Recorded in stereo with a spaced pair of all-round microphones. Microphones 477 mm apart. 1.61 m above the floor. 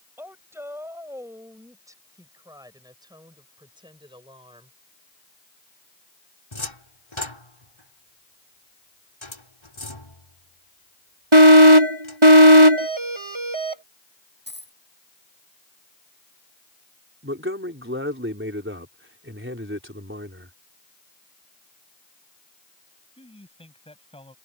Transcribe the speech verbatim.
"Oh, don't!" he cried in a tone of pretended alarm. Montgomery gladly made it up and handed it to the miner. "Do you think that fellow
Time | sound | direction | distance
0.2 | a woman speaking | 5° right (ahead or behind) | ?
6.5 | a cupboard door | 75° left (ahead or behind) | ?
11.3 | an alarm | 80° right | ?
12.8 | a doorbell | 70° right (ahead or behind) | ?
14.5 | a dropped coin | 20° right (ahead or behind) | ?
17.2 | a man speaking | 25° right (ahead or behind) | ?
23.2 | a man speaking | 10° left (ahead or behind) | ?